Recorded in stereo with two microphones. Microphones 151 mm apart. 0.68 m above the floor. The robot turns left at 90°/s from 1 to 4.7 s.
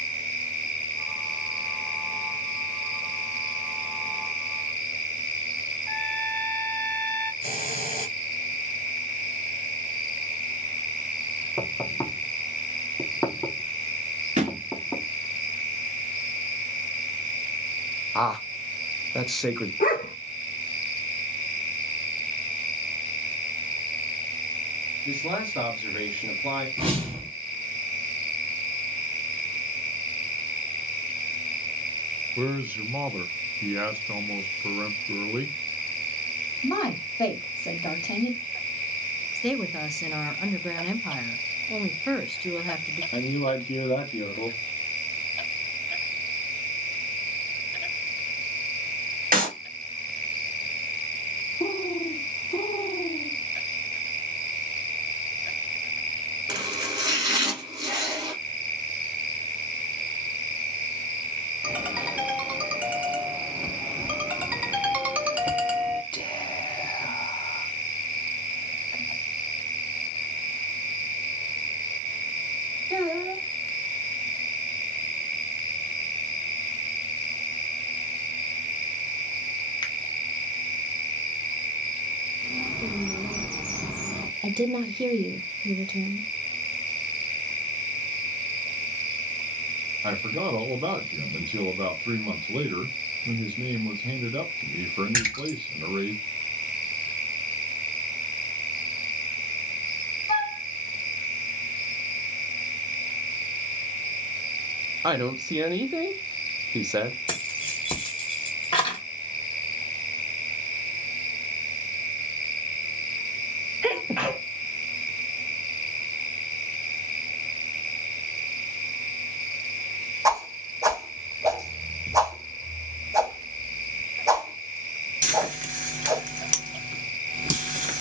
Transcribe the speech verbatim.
Ah, that's sacred. This last observation applied. Where's your mother? He asked almost peremptorily. My faith, said D'Artagnan. Stay with us in our underground empire. Only first you will have to do. I knew I'd hear that yodel. I did not hear you, he returned. I forgot all about Jim until about three months later, when his name was handed up to me for a new place in a raid. I don't see anything, he said.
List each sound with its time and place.
5.9 s a trumpet: 10° left (ahead or behind), 1.5 m
7.4 s a hiss: 65° left (ahead or behind), 1.3 m
11.6 s knocking: 10° left (ahead or behind), 0.7 m
14.4 s a thud: 50° right (ahead or behind), 1.1 m
18.1 s a man speaking: centre (ahead or behind), 0.6 m
19.8 s a dog barking: 75° left (ahead or behind), 0.6 m
25.1 s a man speaking: 10° right (ahead or behind), 1.3 m
26.8 s a whoosh: 40° right (ahead or behind), 1.4 m
32.4 s a man speaking: 15° right (ahead or behind), 0.6 m
36.6 s a woman speaking: 30° left (ahead or behind), 1.1 m
39.4 s a woman speaking: centre (ahead or behind), 0.5 m
43.1 s a man speaking: 50° left (ahead or behind), 0.8 m
49.3 s a clap: 65° right (ahead or behind), 1.7 m
51.6 s a bird: 40° left (ahead or behind), 0.8 m
56.5 s chopping: 30° right (ahead or behind), 1.2 m
61.6 s a ringtone: 10° right (ahead or behind), 0.7 m
66.1 s whispering: 30° left (ahead or behind), 0.9 m
72.9 s a child speaking: 5° left (ahead or behind), 1.3 m
79.8 s a finger snap: 30° left (ahead or behind), 0.7 m
82.4 s a bird: 10° right (ahead or behind), 1.7 m
84.4 s a woman speaking: 30° right (ahead or behind), 0.7 m
90.0 s a man speaking: 30° right (ahead or behind), 0.7 m
95.1 s a splash: 65° right (ahead or behind), 1.7 m
100.3 s a flute: 30° left (ahead or behind), 1.2 m
105.0 s a woman speaking: 25° right (ahead or behind), 0.5 m
107.3 s keys jangling: 35° left (ahead or behind), 1.0 m
113.8 s a sneeze: 10° right (ahead or behind), 0.5 m
120.2 s a whoosh: 20° right (ahead or behind), 0.6 m
125.2 s frying: 55° right (ahead or behind), 1.0 m